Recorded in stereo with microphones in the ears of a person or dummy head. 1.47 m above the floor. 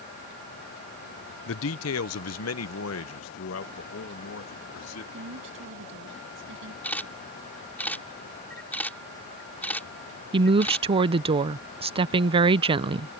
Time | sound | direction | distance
1.5 | a man speaking | 70° left (ahead or behind) | ?
5.1 | a woman speaking | 70° right (ahead or behind) | ?
6.8 | a camera shutter | 5° left (ahead or behind) | ?
10.3 | a woman speaking | 30° right (ahead or behind) | ?